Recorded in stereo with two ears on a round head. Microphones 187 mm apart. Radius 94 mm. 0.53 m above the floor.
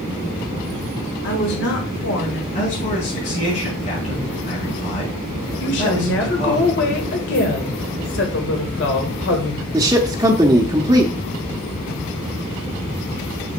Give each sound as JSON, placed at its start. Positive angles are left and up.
{"t": 1.2, "sound": "a woman speaking", "side_deg": 65, "distance_m": 3.0}
{"t": 2.5, "sound": "a man speaking", "side_deg": 40, "distance_m": 4.5}
{"t": 5.6, "sound": "a woman speaking", "side_deg": 60, "distance_m": 2.5}
{"t": 9.7, "sound": "a man speaking", "side_deg": -15, "distance_m": 0.8}